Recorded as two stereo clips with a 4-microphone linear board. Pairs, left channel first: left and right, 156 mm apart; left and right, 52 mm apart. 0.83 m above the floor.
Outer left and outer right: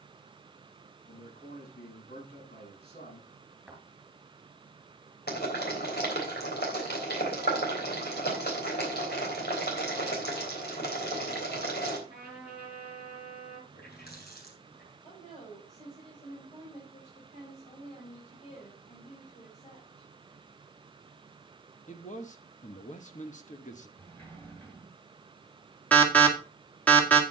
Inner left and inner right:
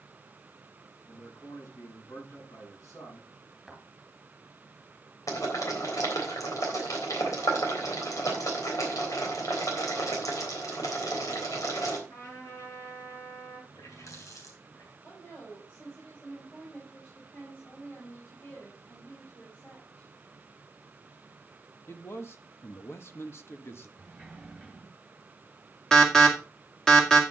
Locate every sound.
1.1 s a man speaking: 75° left (ahead or behind), 7 m
3.7 s a thud: centre (ahead or behind), 3 m
5.3 s boiling: 85° left, 3.5 m
12.1 s a trumpet: 80° left, 6.5 m
13.7 s a running tap: 80° left, 3 m
15.0 s a woman speaking: 45° left (ahead or behind), 4.5 m
21.9 s a man speaking: 50° left (ahead or behind), 1.1 m
24.0 s a sliding door: 10° left (ahead or behind), 2.5 m
25.9 s an alarm: 10° left (ahead or behind), 1.9 m